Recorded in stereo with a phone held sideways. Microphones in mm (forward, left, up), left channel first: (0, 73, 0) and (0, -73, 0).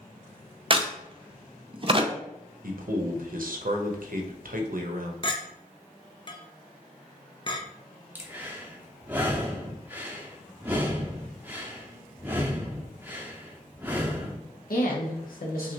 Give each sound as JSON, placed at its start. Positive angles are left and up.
{"t": 0.7, "sound": "a crack", "side_deg": -35, "distance_m": 0.6}
{"t": 2.6, "sound": "a man speaking", "side_deg": -75, "distance_m": 0.9}
{"t": 5.2, "sound": "a clink", "side_deg": 35, "distance_m": 0.6}
{"t": 8.2, "sound": "breathing", "side_deg": -15, "distance_m": 0.8}
{"t": 14.7, "sound": "a woman speaking", "side_deg": 80, "distance_m": 0.9}